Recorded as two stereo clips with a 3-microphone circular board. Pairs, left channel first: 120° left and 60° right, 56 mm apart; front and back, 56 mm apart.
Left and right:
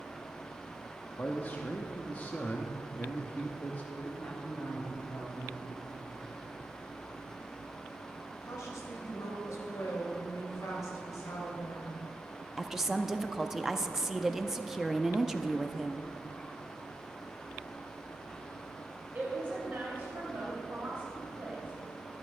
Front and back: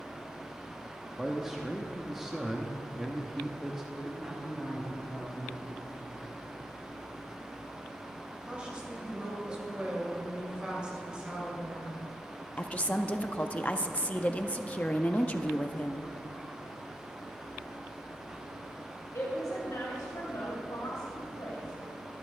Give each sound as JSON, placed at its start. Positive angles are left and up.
{"t": 1.2, "sound": "a man speaking", "azimuth_deg": 105, "distance_m": 0.8}
{"t": 3.9, "sound": "a man speaking", "azimuth_deg": 120, "distance_m": 4.5}
{"t": 8.4, "sound": "a woman speaking", "azimuth_deg": 110, "distance_m": 2.5}
{"t": 12.6, "sound": "a woman speaking", "azimuth_deg": 20, "distance_m": 0.5}
{"t": 19.1, "sound": "a woman speaking", "azimuth_deg": -5, "distance_m": 2.5}